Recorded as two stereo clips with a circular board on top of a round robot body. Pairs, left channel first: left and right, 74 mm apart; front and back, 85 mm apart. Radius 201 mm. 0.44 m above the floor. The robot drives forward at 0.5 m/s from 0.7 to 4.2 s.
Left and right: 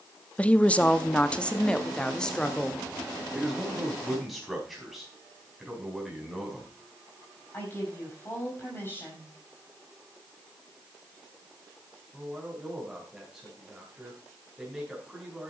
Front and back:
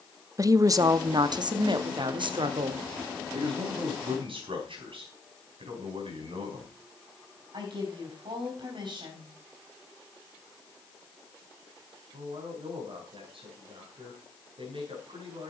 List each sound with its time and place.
0.4 s a woman speaking: 155° left, 0.9 m; by 2.8 s 170° left, 1.8 m
3.3 s a man speaking: 175° right, 4.5 m
7.5 s a woman speaking: 150° left, 5.5 m
12.1 s a man speaking: 175° right, 5 m